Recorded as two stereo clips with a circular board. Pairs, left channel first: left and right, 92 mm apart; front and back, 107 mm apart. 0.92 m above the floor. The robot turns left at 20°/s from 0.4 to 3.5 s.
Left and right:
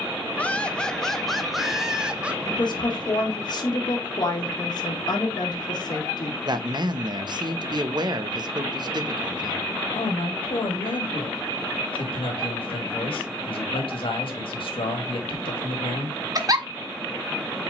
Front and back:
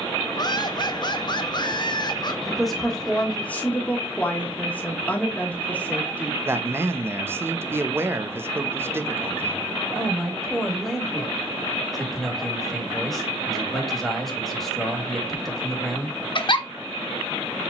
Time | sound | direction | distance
0.4 | laughter | 20° left | 0.6 m
2.5 | a woman speaking | 90° left | 1.2 m
6.5 | a man speaking | 115° right | 0.6 m
9.9 | a man speaking | 85° left | 1.4 m
16.4 | a giggle | 40° right | 0.6 m